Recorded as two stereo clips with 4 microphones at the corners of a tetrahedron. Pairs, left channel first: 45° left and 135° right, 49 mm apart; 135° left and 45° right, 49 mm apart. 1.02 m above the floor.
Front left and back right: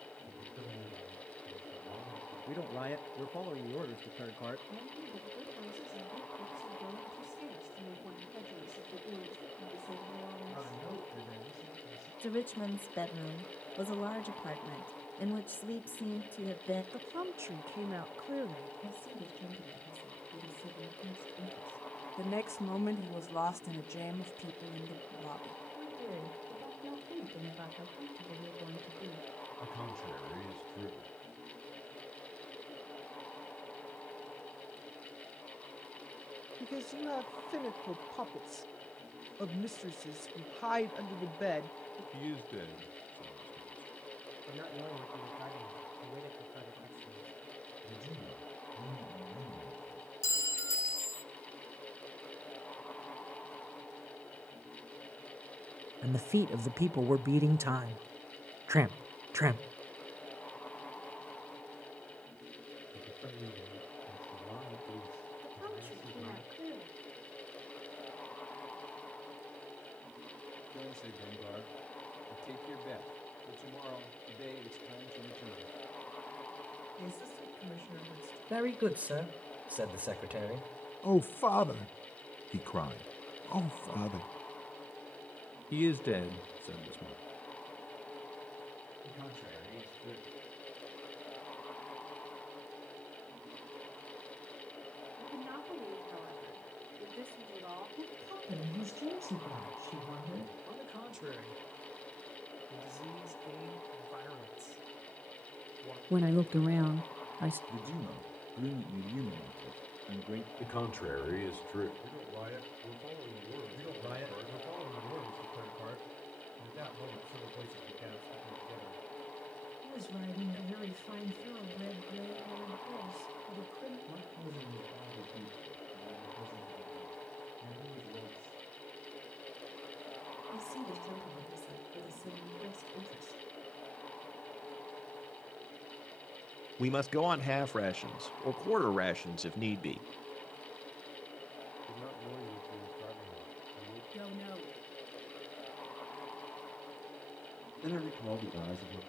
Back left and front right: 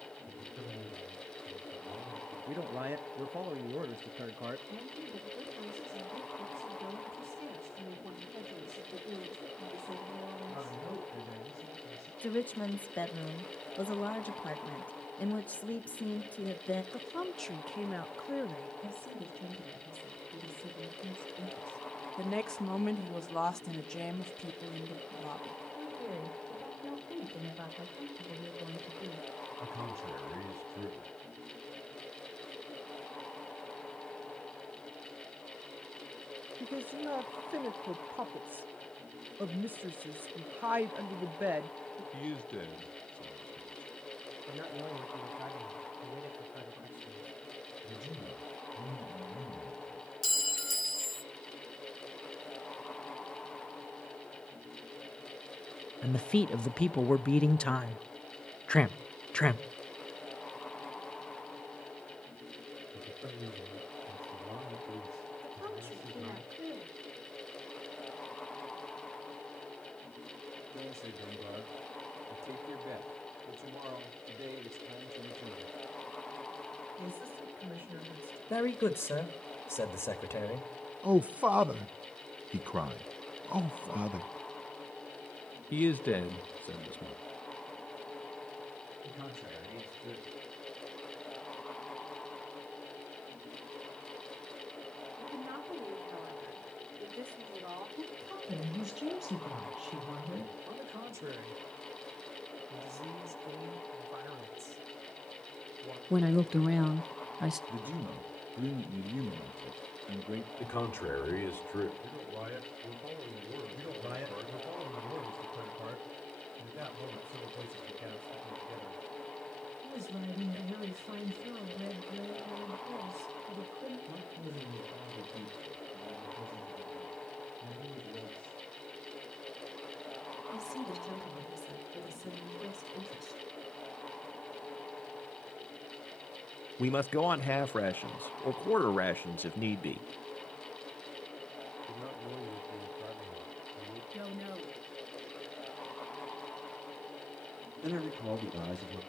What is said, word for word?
We don't riot. We're following the orders, the third cart. The Richmond's bedroom was a large apartment in which sleep seemed to have been. The plum tree came out clearly. The next moment he was lost in a jam of people in the lobby. I don't know anything about how comfortable you're going to be. The contrary is true. Because you have finical puppets of mistresses who hide under the bed. He is dead. I'm not knowing what you were talking about. I waited for further questions. Did you know? And the feet of the people were beating time. Tramp, tramp. Don't say Dunbar. Take your bet. For tomorrow, today it's time to return. The Assistant Commissioner was very good, sir, said the secretary. Oh, Father, he cried. Oh, Father. He is dead, said Miss Moore. The contrary is true. I could not believe, however, that this was at all. What happened? Was James gone? She wondered. On the contrary, the disease gained violence. When I looked around, I st- The Juno, brilliantly illuminated, and great. The contrary is true. We don't riot. We're following the orders. We don't riot. We're following the orders to clear apart. And at that moment, several places began to come together. I was riding a very fine thoroughbred gray-haired horse of a crimson. What was in the other people? I see this gentleman, he said, with a sudden impressed interest. We must go on half rations, or quarter rations if need be. Did not know you were being driving. Don't know. Then I recalled the eyes of her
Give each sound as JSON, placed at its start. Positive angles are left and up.
{"t": 0.2, "sound": "a man speaking", "azimuth_deg": -110, "distance_m": 6.5}
{"t": 2.5, "sound": "a man speaking", "azimuth_deg": -5, "distance_m": 1.0}
{"t": 4.7, "sound": "a woman speaking", "azimuth_deg": -55, "distance_m": 2.5}
{"t": 10.5, "sound": "a man speaking", "azimuth_deg": -45, "distance_m": 6.5}
{"t": 12.2, "sound": "a woman speaking", "azimuth_deg": 85, "distance_m": 1.3}
{"t": 16.9, "sound": "a woman speaking", "azimuth_deg": -145, "distance_m": 0.6}
{"t": 18.8, "sound": "a woman speaking", "azimuth_deg": -5, "distance_m": 10.0}
{"t": 22.2, "sound": "a woman speaking", "azimuth_deg": 60, "distance_m": 1.2}
{"t": 25.8, "sound": "a woman speaking", "azimuth_deg": -95, "distance_m": 3.5}
{"t": 29.6, "sound": "a man speaking", "azimuth_deg": -30, "distance_m": 5.0}
{"t": 36.6, "sound": "a woman speaking", "azimuth_deg": -35, "distance_m": 0.7}
{"t": 42.1, "sound": "a man speaking", "azimuth_deg": 85, "distance_m": 0.9}
{"t": 44.5, "sound": "a man speaking", "azimuth_deg": -95, "distance_m": 2.0}
{"t": 47.8, "sound": "a man speaking", "azimuth_deg": -115, "distance_m": 6.5}
{"t": 50.2, "sound": "a clink", "azimuth_deg": 50, "distance_m": 1.0}
{"t": 56.0, "sound": "a man speaking", "azimuth_deg": -155, "distance_m": 0.6}
{"t": 62.9, "sound": "a man speaking", "azimuth_deg": -20, "distance_m": 2.5}
{"t": 65.4, "sound": "a woman speaking", "azimuth_deg": -80, "distance_m": 4.0}
{"t": 70.7, "sound": "a man speaking", "azimuth_deg": -30, "distance_m": 2.5}
{"t": 77.0, "sound": "a woman speaking", "azimuth_deg": 0, "distance_m": 5.5}
{"t": 78.5, "sound": "a man speaking", "azimuth_deg": 170, "distance_m": 1.4}
{"t": 81.0, "sound": "a man speaking", "azimuth_deg": 10, "distance_m": 0.8}
{"t": 85.7, "sound": "a man speaking", "azimuth_deg": 90, "distance_m": 0.9}
{"t": 89.0, "sound": "a man speaking", "azimuth_deg": -70, "distance_m": 9.5}
{"t": 95.2, "sound": "a woman speaking", "azimuth_deg": -85, "distance_m": 2.5}
{"t": 98.0, "sound": "a woman speaking", "azimuth_deg": -120, "distance_m": 9.5}
{"t": 100.7, "sound": "a man speaking", "azimuth_deg": -55, "distance_m": 3.0}
{"t": 106.1, "sound": "a woman speaking", "azimuth_deg": -120, "distance_m": 0.7}
{"t": 107.7, "sound": "a man speaking", "azimuth_deg": -95, "distance_m": 1.6}
{"t": 110.6, "sound": "a man speaking", "azimuth_deg": 90, "distance_m": 2.5}
{"t": 112.0, "sound": "a man speaking", "azimuth_deg": -95, "distance_m": 4.0}
{"t": 113.7, "sound": "a man speaking", "azimuth_deg": -85, "distance_m": 4.5}
{"t": 119.8, "sound": "a woman speaking", "azimuth_deg": -35, "distance_m": 5.0}
{"t": 124.1, "sound": "a man speaking", "azimuth_deg": -80, "distance_m": 8.0}
{"t": 130.5, "sound": "a woman speaking", "azimuth_deg": -125, "distance_m": 5.0}
{"t": 136.8, "sound": "a man speaking", "azimuth_deg": 120, "distance_m": 0.6}
{"t": 141.9, "sound": "a man speaking", "azimuth_deg": 10, "distance_m": 1.5}
{"t": 144.1, "sound": "a woman speaking", "azimuth_deg": 10, "distance_m": 2.0}
{"t": 147.8, "sound": "a man speaking", "azimuth_deg": -10, "distance_m": 2.5}